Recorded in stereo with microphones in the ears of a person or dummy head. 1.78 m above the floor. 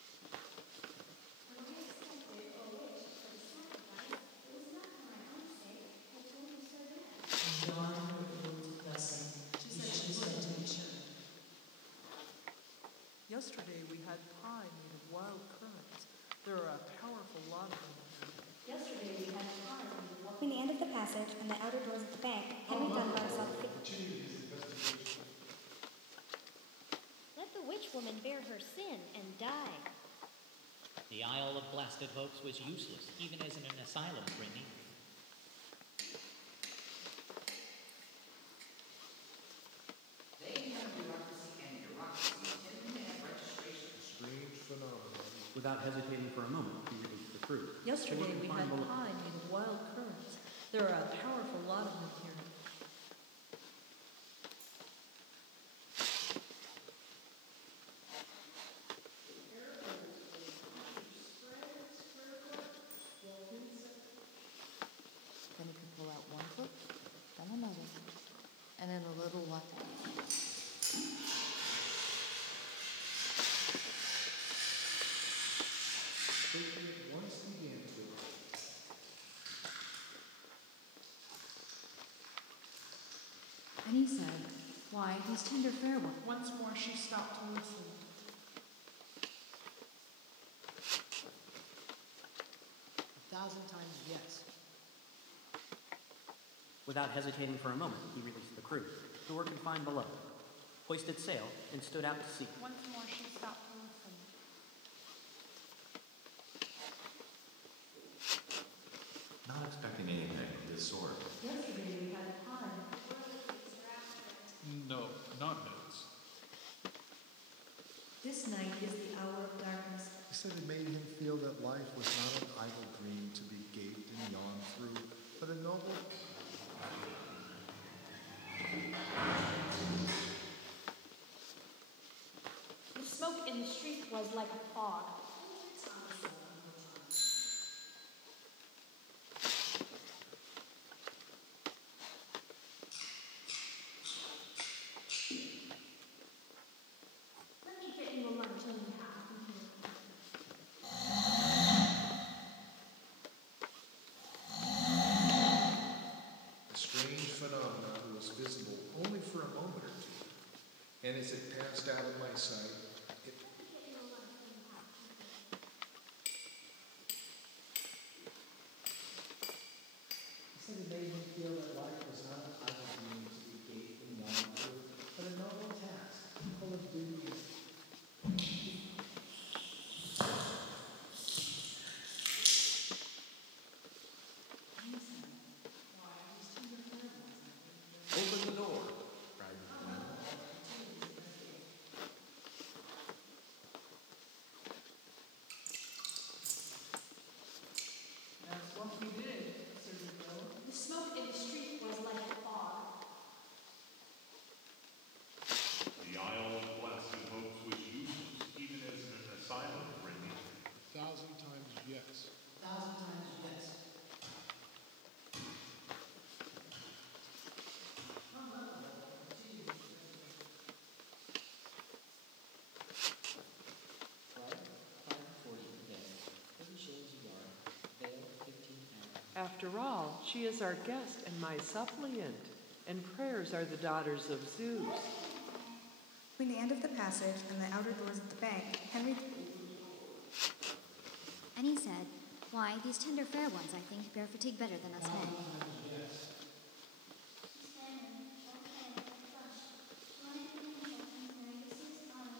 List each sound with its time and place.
1.5 s a woman speaking: 20° right (ahead or behind), 7 m; by 7.3 s 45° right (ahead or behind), 4 m
7.4 s a woman speaking: 40° left (ahead or behind), 6 m
9.6 s a woman speaking: 70° left (ahead or behind), 2.5 m
13.3 s a woman speaking: 65° left (ahead or behind), 0.8 m
18.7 s a woman speaking: centre (ahead or behind), 5 m
20.4 s a woman speaking: 25° right (ahead or behind), 1.2 m
22.7 s a man speaking: 10° left (ahead or behind), 6 m
27.4 s a woman speaking: 30° left (ahead or behind), 0.8 m
31.1 s a man speaking: 30° right (ahead or behind), 1.0 m
34.3 s chopping: 65° right (ahead or behind), 1.4 m
40.4 s a man speaking: centre (ahead or behind), 5 m
44.0 s a man speaking: 40° left (ahead or behind), 0.9 m
45.5 s a man speaking: 55° right (ahead or behind), 0.8 m
47.9 s a woman speaking: 55° right (ahead or behind), 1.1 m
54.6 s a dropped coin: 45° right (ahead or behind), 5.5 m
59.5 s a woman speaking: 35° right (ahead or behind), 2.5 m
62.9 s a bicycle bell: 20° right (ahead or behind), 3.5 m
65.6 s a woman speaking: 55° left (ahead or behind), 0.6 m
69.7 s scissors: 70° right (ahead or behind), 6.5 m
71.1 s tearing paper: 85° right, 6.5 m
76.5 s a man speaking: 80° right, 1.4 m
78.2 s tearing paper: 60° right (ahead or behind), 3 m
83.8 s a woman speaking: 65° left (ahead or behind), 0.7 m
86.2 s a woman speaking: 65° right (ahead or behind), 1.6 m
93.2 s a man speaking: 75° right (ahead or behind), 0.9 m
96.9 s a man speaking: 20° left (ahead or behind), 0.8 m
102.6 s a woman speaking: 5° right (ahead or behind), 1.3 m
109.5 s a man speaking: 85° right, 1.5 m
111.4 s a woman speaking: 15° right (ahead or behind), 2.5 m
112.9 s a woman speaking: 55° left (ahead or behind), 4 m
114.6 s a man speaking: 30° left (ahead or behind), 1.2 m
118.2 s a woman speaking: 40° left (ahead or behind), 1.9 m
120.3 s a man speaking: 70° right (ahead or behind), 0.9 m
126.1 s a sliding door: 15° right (ahead or behind), 1.3 m
132.9 s a woman speaking: 10° left (ahead or behind), 1.7 m
135.3 s a woman speaking: 85° right, 6 m
137.1 s a bicycle bell: 50° right (ahead or behind), 7 m
142.9 s chewing: 25° left (ahead or behind), 3 m
145.3 s a thud: 30° left (ahead or behind), 2.5 m
147.6 s a woman speaking: 55° left (ahead or behind), 3 m
150.8 s snoring: 25° left (ahead or behind), 2 m
156.7 s a man speaking: 55° right (ahead or behind), 1.6 m
163.4 s a woman speaking: 80° right, 1.5 m
166.2 s hammering: 45° left (ahead or behind), 2.5 m
170.6 s a man speaking: 20° right (ahead or behind), 2.0 m
176.4 s a whoosh: 35° left (ahead or behind), 6.5 m
178.4 s crushing: 25° right (ahead or behind), 2.0 m
184.7 s a woman speaking: 65° left (ahead or behind), 3 m
188.1 s a man speaking: 45° left (ahead or behind), 1.4 m
189.7 s a man speaking: 70° right (ahead or behind), 5.5 m
195.5 s dripping: 55° right (ahead or behind), 1.6 m
198.4 s a woman speaking: 5° left (ahead or behind), 3 m
200.6 s a woman speaking: 65° left (ahead or behind), 3.5 m
206.0 s a man speaking: 15° right (ahead or behind), 2.5 m
210.8 s a man speaking: 50° right (ahead or behind), 1.0 m
212.5 s a man speaking: 85° right, 4 m
214.2 s an alarm clock: 40° right (ahead or behind), 4.5 m
218.3 s a man speaking: 75° right (ahead or behind), 3.5 m
224.3 s a man speaking: 30° right (ahead or behind), 2.5 m
229.3 s a woman speaking: 5° right (ahead or behind), 0.8 m
234.7 s a child speaking: 35° right (ahead or behind), 3 m
236.4 s a woman speaking: 65° left (ahead or behind), 1.0 m
239.3 s a man speaking: 35° right (ahead or behind), 6 m
241.6 s a woman speaking: 60° left (ahead or behind), 0.6 m
244.8 s a man speaking: 45° right (ahead or behind), 7.5 m
247.5 s a woman speaking: 25° right (ahead or behind), 5.5 m